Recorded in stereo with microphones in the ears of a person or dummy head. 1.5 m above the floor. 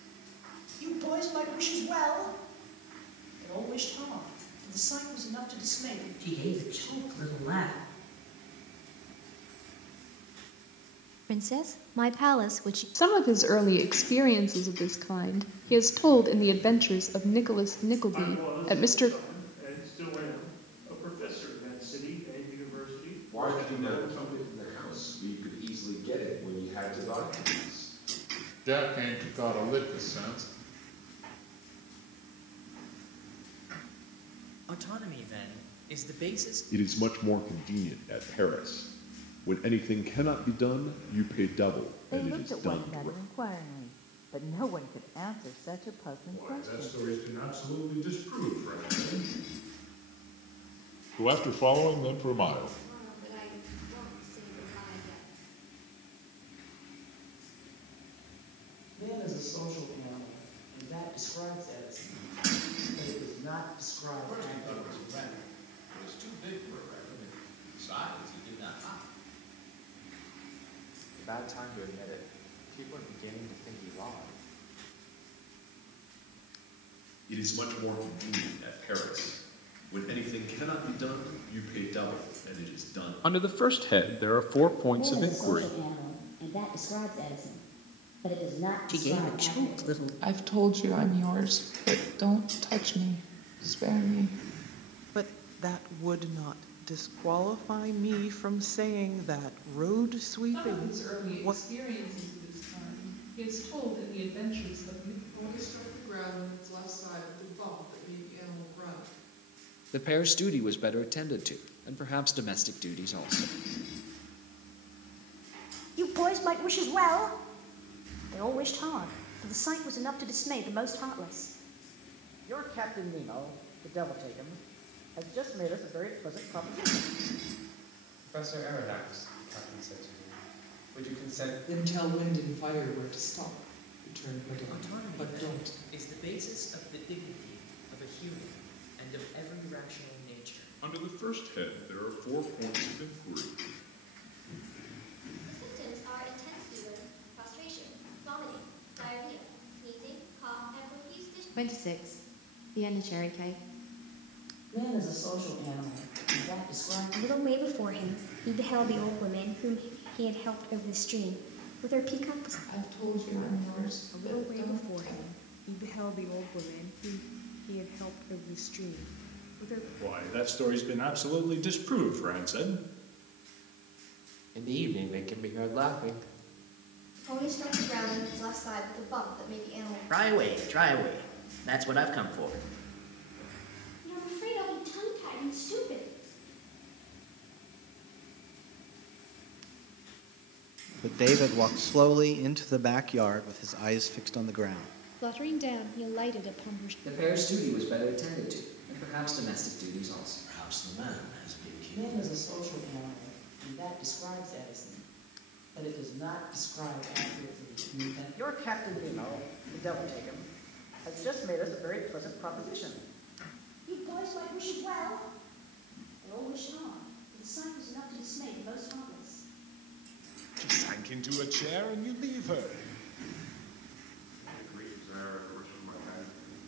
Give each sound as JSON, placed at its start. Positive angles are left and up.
{"t": 0.8, "sound": "a woman speaking", "side_deg": -50, "distance_m": 7.0}
{"t": 6.2, "sound": "a woman speaking", "side_deg": 70, "distance_m": 8.5}
{"t": 11.3, "sound": "a woman speaking", "side_deg": -55, "distance_m": 0.7}
{"t": 12.9, "sound": "a woman speaking", "side_deg": 20, "distance_m": 0.8}
{"t": 18.1, "sound": "a man speaking", "side_deg": 45, "distance_m": 5.5}
{"t": 23.3, "sound": "a man speaking", "side_deg": 35, "distance_m": 7.0}
{"t": 28.7, "sound": "a man speaking", "side_deg": -20, "distance_m": 2.0}
{"t": 34.7, "sound": "a man speaking", "side_deg": -80, "distance_m": 1.6}
{"t": 36.7, "sound": "a man speaking", "side_deg": 40, "distance_m": 0.5}
{"t": 42.1, "sound": "a woman speaking", "side_deg": 20, "distance_m": 0.6}
{"t": 46.3, "sound": "a man speaking", "side_deg": 85, "distance_m": 5.5}
{"t": 51.2, "sound": "a man speaking", "side_deg": 30, "distance_m": 1.1}
{"t": 52.8, "sound": "a woman speaking", "side_deg": -45, "distance_m": 6.5}
{"t": 59.0, "sound": "a woman speaking", "side_deg": 70, "distance_m": 5.0}
{"t": 64.3, "sound": "a man speaking", "side_deg": -50, "distance_m": 9.5}
{"t": 71.2, "sound": "a man speaking", "side_deg": 20, "distance_m": 2.0}
{"t": 77.3, "sound": "a man speaking", "side_deg": 65, "distance_m": 3.5}
{"t": 83.2, "sound": "a man speaking", "side_deg": 30, "distance_m": 0.6}
{"t": 85.0, "sound": "a woman speaking", "side_deg": 40, "distance_m": 1.8}
{"t": 88.9, "sound": "a woman speaking", "side_deg": 60, "distance_m": 1.2}
{"t": 90.2, "sound": "a woman speaking", "side_deg": -35, "distance_m": 1.7}
{"t": 95.2, "sound": "a woman speaking", "side_deg": -60, "distance_m": 0.7}
{"t": 100.5, "sound": "a woman speaking", "side_deg": -10, "distance_m": 10.0}
{"t": 105.2, "sound": "a woman speaking", "side_deg": 80, "distance_m": 4.0}
{"t": 109.9, "sound": "a man speaking", "side_deg": 55, "distance_m": 0.7}
{"t": 116.0, "sound": "a woman speaking", "side_deg": -10, "distance_m": 1.3}
{"t": 122.5, "sound": "a man speaking", "side_deg": -25, "distance_m": 1.5}
{"t": 128.2, "sound": "a man speaking", "side_deg": -20, "distance_m": 6.0}
{"t": 131.7, "sound": "a woman speaking", "side_deg": 35, "distance_m": 3.5}
{"t": 134.7, "sound": "a man speaking", "side_deg": 70, "distance_m": 2.5}
{"t": 140.8, "sound": "a man speaking", "side_deg": 65, "distance_m": 2.0}
{"t": 145.5, "sound": "a woman speaking", "side_deg": -45, "distance_m": 6.5}
{"t": 151.6, "sound": "a woman speaking", "side_deg": 55, "distance_m": 0.8}
{"t": 154.7, "sound": "a woman speaking", "side_deg": 25, "distance_m": 6.0}
{"t": 157.1, "sound": "a woman speaking", "side_deg": -80, "distance_m": 1.5}
{"t": 162.7, "sound": "a woman speaking", "side_deg": 50, "distance_m": 4.5}
{"t": 164.1, "sound": "a woman speaking", "side_deg": 75, "distance_m": 1.1}
{"t": 170.0, "sound": "a man speaking", "side_deg": -45, "distance_m": 2.5}
{"t": 174.6, "sound": "a woman speaking", "side_deg": -55, "distance_m": 2.0}
{"t": 177.2, "sound": "a woman speaking", "side_deg": -5, "distance_m": 9.5}
{"t": 180.1, "sound": "a man speaking", "side_deg": -85, "distance_m": 1.9}
{"t": 184.0, "sound": "a woman speaking", "side_deg": 40, "distance_m": 5.0}
{"t": 191.0, "sound": "a man speaking", "side_deg": -55, "distance_m": 0.6}
{"t": 195.2, "sound": "a woman speaking", "side_deg": 35, "distance_m": 1.0}
{"t": 197.1, "sound": "a man speaking", "side_deg": -65, "distance_m": 3.0}
{"t": 200.5, "sound": "a man speaking", "side_deg": -40, "distance_m": 8.5}
{"t": 201.9, "sound": "a woman speaking", "side_deg": -30, "distance_m": 9.0}
{"t": 208.4, "sound": "a man speaking", "side_deg": 10, "distance_m": 3.0}
{"t": 213.9, "sound": "a woman speaking", "side_deg": -30, "distance_m": 4.5}
{"t": 220.6, "sound": "a man speaking", "side_deg": -60, "distance_m": 1.3}
{"t": 224.4, "sound": "a man speaking", "side_deg": 80, "distance_m": 8.0}